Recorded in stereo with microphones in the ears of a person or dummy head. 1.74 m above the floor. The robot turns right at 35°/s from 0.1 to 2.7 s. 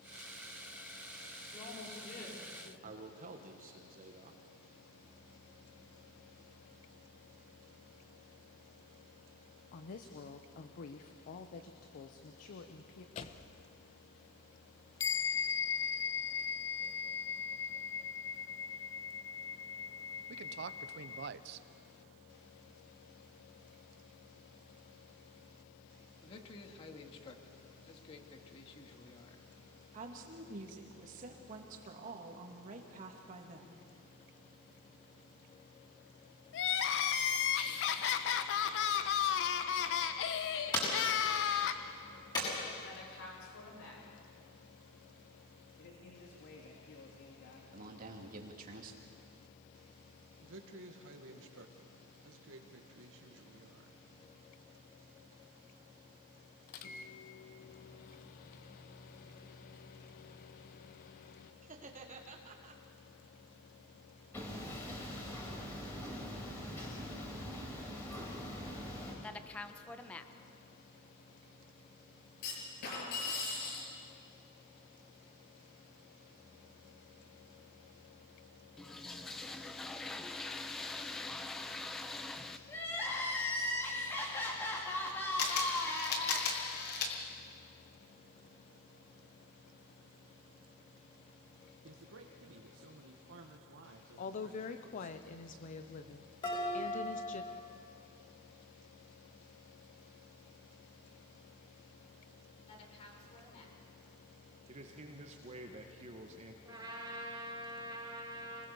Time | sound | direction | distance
1.5 | a woman speaking | 20° left | 6 m
2.8 | a man speaking | 40° right (ahead or behind) | 1.9 m
9.7 | a woman speaking | 55° left (ahead or behind) | 1.0 m
13.2 | a door slam | 40° left (ahead or behind) | 1.2 m
15.0 | a bell | 20° left (ahead or behind) | 0.5 m
20.3 | a man speaking | 65° right (ahead or behind) | 0.9 m
26.2 | a man speaking | 30° left (ahead or behind) | 2.5 m
29.9 | a woman speaking | 50° right (ahead or behind) | 2.5 m
36.5 | crying | 70° left (ahead or behind) | 1.3 m
40.7 | hammering | 30° left (ahead or behind) | 6 m
42.8 | a woman speaking | 85° left | 8 m
45.8 | a man speaking | 65° left (ahead or behind) | 2.5 m
47.7 | a man speaking | 50° right (ahead or behind) | 3 m
50.4 | a man speaking | 80° right | 2 m
56.7 | a microwave | 50° left (ahead or behind) | 1.4 m
61.6 | laughter | 35° right (ahead or behind) | 1.8 m
64.3 | hammering | 10° left (ahead or behind) | 6.5 m
69.2 | a woman speaking | 5° left (ahead or behind) | 1.4 m
72.4 | a clunk | 60° left (ahead or behind) | 6 m
78.8 | a toilet flushing | centre (ahead or behind) | 0.9 m
82.7 | crying | 20° left (ahead or behind) | 3 m
85.4 | a camera shutter | 65° left (ahead or behind) | 1.8 m
91.8 | a man speaking | 75° right (ahead or behind) | 1.5 m
94.2 | a woman speaking | 50° left (ahead or behind) | 1.1 m
96.4 | dishes clattering | 30° left (ahead or behind) | 6.5 m
102.7 | a woman speaking | 35° left (ahead or behind) | 6 m
104.7 | a man speaking | 40° right (ahead or behind) | 1.6 m
106.7 | a trumpet | 25° right (ahead or behind) | 5 m